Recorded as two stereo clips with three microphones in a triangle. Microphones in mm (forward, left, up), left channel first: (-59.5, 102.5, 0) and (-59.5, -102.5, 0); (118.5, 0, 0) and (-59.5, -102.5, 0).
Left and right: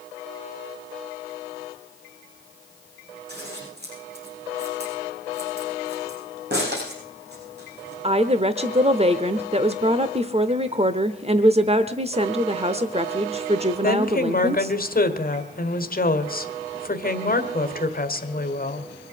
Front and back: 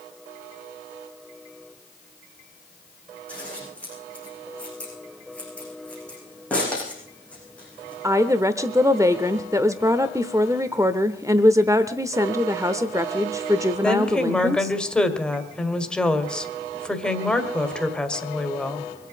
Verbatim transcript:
I, the wretched little vagrant that was brought up before the recorder and was about to be sent to the house of refuge for juvenile delinquents. Then King Mark understood that and was jealous, for King Mark loved her passingly well.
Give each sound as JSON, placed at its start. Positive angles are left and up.
{"t": 3.3, "sound": "scissors", "azimuth_deg": -55, "distance_m": 8.0}
{"t": 8.0, "sound": "a woman speaking", "azimuth_deg": -90, "distance_m": 0.8}
{"t": 13.8, "sound": "a woman speaking", "azimuth_deg": 115, "distance_m": 1.7}